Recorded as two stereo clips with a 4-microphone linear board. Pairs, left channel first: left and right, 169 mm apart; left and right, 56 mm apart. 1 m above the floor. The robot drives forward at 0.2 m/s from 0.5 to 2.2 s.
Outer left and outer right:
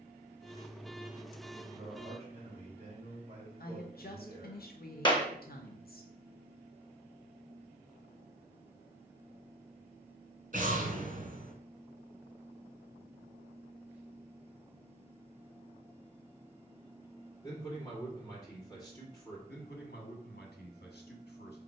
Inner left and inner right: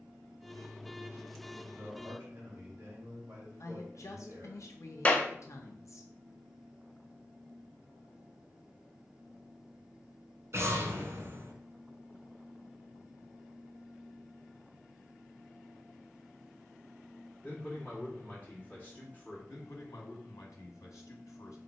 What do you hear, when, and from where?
1.7 s a man speaking: 40° right (ahead or behind), 2 m
3.6 s a woman speaking: 65° left (ahead or behind), 0.6 m
5.0 s a clap: 30° left (ahead or behind), 1.0 m
10.5 s an explosion: 50° right (ahead or behind), 1.0 m
17.4 s a man speaking: 25° left (ahead or behind), 2.5 m
19.5 s a man speaking: 75° left (ahead or behind), 1.4 m